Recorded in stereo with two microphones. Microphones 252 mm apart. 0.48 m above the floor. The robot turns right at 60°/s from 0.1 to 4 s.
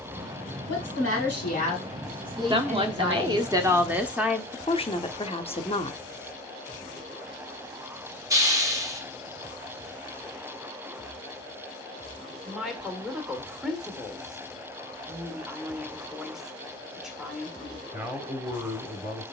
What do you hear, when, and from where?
0.7 s a woman speaking: 90° left, 3.5 m; by 3.5 s 100° right, 3.5 m
2.5 s a woman speaking: 20° right (ahead or behind), 0.9 m; by 4.4 s 5° right (ahead or behind), 0.9 m
4.5 s a woman speaking: 25° left (ahead or behind), 0.7 m
8.3 s a hiss: 10° right (ahead or behind), 1.4 m
12.4 s a woman speaking: centre (ahead or behind), 1.7 m
17.9 s a man speaking: 5° right (ahead or behind), 1.5 m